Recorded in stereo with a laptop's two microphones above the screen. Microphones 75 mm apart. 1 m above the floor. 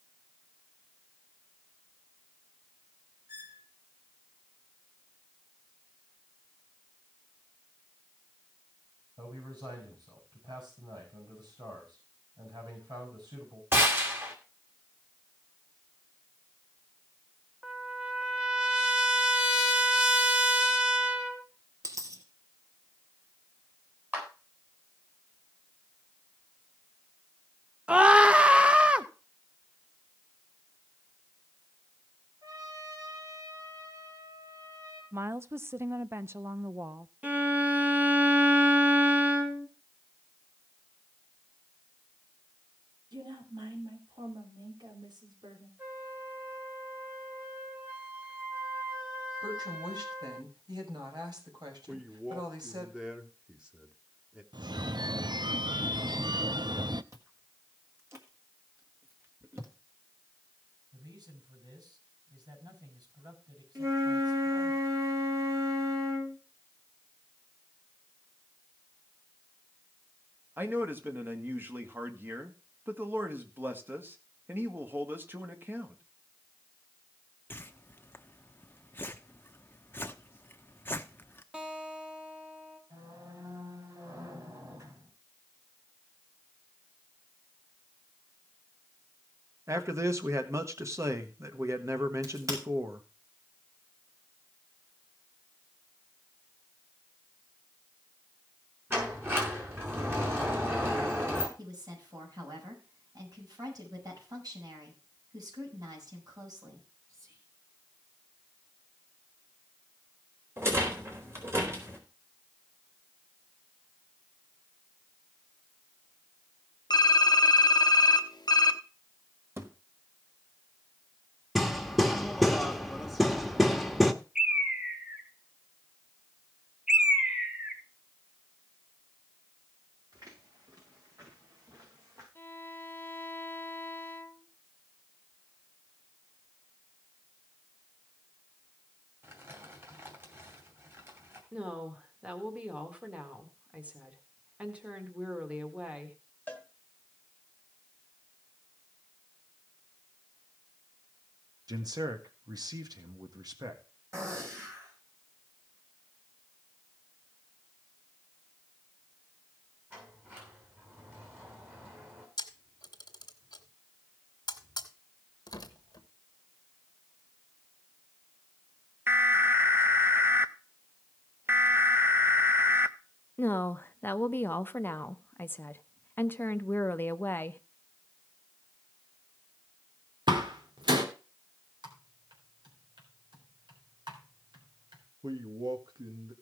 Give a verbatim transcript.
Toby resigned himself to pass the night under the stars, and having found a suitable Miles was sitting on a bench along the wall. Do not mind my poor Mamenka, Missus Burden. Bertram wished then he had not asked the question, but all he said... there, he said... It... The reason for this is that nothing is corrupted except transformed. I know it has been an unusually hard year, but the Lord has blessed us, and He will hold us to an account. After this, we had much to say that we had never mentioned before. He was sent for, however, and confronted with that functionary, who scrutinized him closely. No, that will be all for now, I said, and turned wearily away. Genseric received him with respect. No, that will be all for now, I said, and turned wearily away. We walked in the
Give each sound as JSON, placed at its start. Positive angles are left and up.
{"t": 3.3, "sound": "a squeak", "side_deg": -35, "distance_m": 2.5}
{"t": 9.2, "sound": "a man speaking", "side_deg": -65, "distance_m": 6.0}
{"t": 13.7, "sound": "a gunshot", "side_deg": -30, "distance_m": 1.9}
{"t": 17.6, "sound": "a trumpet", "side_deg": -10, "distance_m": 1.8}
{"t": 21.8, "sound": "a dropped coin", "side_deg": -45, "distance_m": 2.0}
{"t": 24.1, "sound": "a clap", "side_deg": -30, "distance_m": 7.5}
{"t": 27.9, "sound": "a scream", "side_deg": -15, "distance_m": 0.7}
{"t": 32.4, "sound": "a trumpet", "side_deg": -55, "distance_m": 4.0}
{"t": 35.1, "sound": "a woman speaking", "side_deg": -35, "distance_m": 0.5}
{"t": 37.2, "sound": "a violin", "side_deg": -20, "distance_m": 1.7}
{"t": 43.1, "sound": "a woman speaking", "side_deg": -80, "distance_m": 3.5}
{"t": 45.8, "sound": "a flute", "side_deg": -25, "distance_m": 1.6}
{"t": 49.4, "sound": "a woman speaking", "side_deg": -70, "distance_m": 5.0}
{"t": 51.9, "sound": "a man speaking", "side_deg": -15, "distance_m": 2.0}
{"t": 54.5, "sound": "a phone ringing", "side_deg": -70, "distance_m": 0.5}
{"t": 57.1, "sound": "chewing", "side_deg": -40, "distance_m": 1.6}
{"t": 60.9, "sound": "a man speaking", "side_deg": -65, "distance_m": 6.5}
{"t": 63.8, "sound": "a flute", "side_deg": -45, "distance_m": 6.5}
{"t": 70.6, "sound": "a man speaking", "side_deg": -30, "distance_m": 2.0}
{"t": 77.5, "sound": "a whoosh", "side_deg": 25, "distance_m": 1.1}
{"t": 81.5, "sound": "a guitar", "side_deg": -15, "distance_m": 2.5}
{"t": 82.9, "sound": "a squeak", "side_deg": -45, "distance_m": 3.5}
{"t": 89.7, "sound": "a man speaking", "side_deg": -40, "distance_m": 1.3}
{"t": 92.2, "sound": "a crack", "side_deg": -50, "distance_m": 6.5}
{"t": 98.9, "sound": "a sliding door", "side_deg": -30, "distance_m": 5.5}
{"t": 101.6, "sound": "a woman speaking", "side_deg": -55, "distance_m": 7.0}
{"t": 107.1, "sound": "whispering", "side_deg": -40, "distance_m": 1.1}
{"t": 110.6, "sound": "a rattle", "side_deg": -35, "distance_m": 4.0}
{"t": 116.9, "sound": "typing on a keyboard", "side_deg": 65, "distance_m": 0.9}
{"t": 119.6, "sound": "a thud", "side_deg": -35, "distance_m": 1.4}
{"t": 121.5, "sound": "hammering", "side_deg": 0, "distance_m": 1.3}
{"t": 124.3, "sound": "a bird", "side_deg": -10, "distance_m": 1.0}
{"t": 130.1, "sound": "footsteps", "side_deg": -55, "distance_m": 7.0}
{"t": 132.3, "sound": "a violin", "side_deg": 25, "distance_m": 1.0}
{"t": 139.2, "sound": "crumpling", "side_deg": -35, "distance_m": 2.5}
{"t": 141.5, "sound": "a woman speaking", "side_deg": -15, "distance_m": 1.6}
{"t": 146.5, "sound": "a cowbell", "side_deg": 25, "distance_m": 1.1}
{"t": 151.7, "sound": "a man speaking", "side_deg": -60, "distance_m": 1.6}
{"t": 154.1, "sound": "a gunshot", "side_deg": -45, "distance_m": 5.5}
{"t": 159.9, "sound": "a sliding door", "side_deg": -30, "distance_m": 6.5}
{"t": 162.4, "sound": "a camera shutter", "side_deg": 70, "distance_m": 1.6}
{"t": 165.5, "sound": "tearing paper", "side_deg": 60, "distance_m": 1.3}
{"t": 169.1, "sound": "an alarm", "side_deg": -30, "distance_m": 0.6}
{"t": 173.4, "sound": "a woman speaking", "side_deg": 25, "distance_m": 0.8}
{"t": 180.3, "sound": "a door slam", "side_deg": -85, "distance_m": 2.0}
{"t": 181.8, "sound": "typing on a keyboard", "side_deg": -85, "distance_m": 4.0}
{"t": 185.2, "sound": "a man speaking", "side_deg": -60, "distance_m": 1.6}